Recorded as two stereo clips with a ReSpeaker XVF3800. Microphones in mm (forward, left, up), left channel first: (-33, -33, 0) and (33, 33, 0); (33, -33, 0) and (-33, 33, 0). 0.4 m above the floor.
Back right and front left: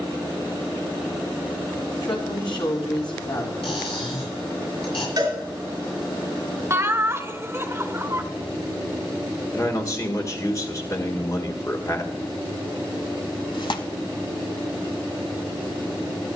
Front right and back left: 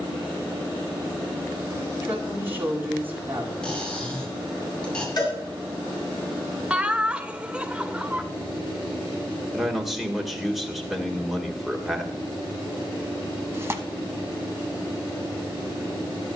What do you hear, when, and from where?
2.0 s a woman speaking: 155° right, 3 m
3.6 s cutlery clinking: 125° right, 5 m
5.2 s a cowbell: 5° right, 6 m
6.7 s laughter: 70° left, 1.2 m
9.5 s a man speaking: 135° right, 1.7 m
13.5 s tearing paper: 160° right, 1.2 m